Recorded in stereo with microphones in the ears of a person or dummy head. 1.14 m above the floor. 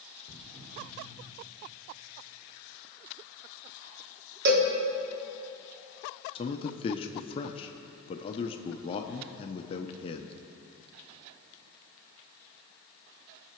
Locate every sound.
0.3 s footsteps: 30° right (ahead or behind), 3.5 m; by 1.3 s 20° right (ahead or behind), 3 m
4.5 s a cowbell: 55° right (ahead or behind), 1.1 m
6.3 s a man speaking: 25° left (ahead or behind), 0.5 m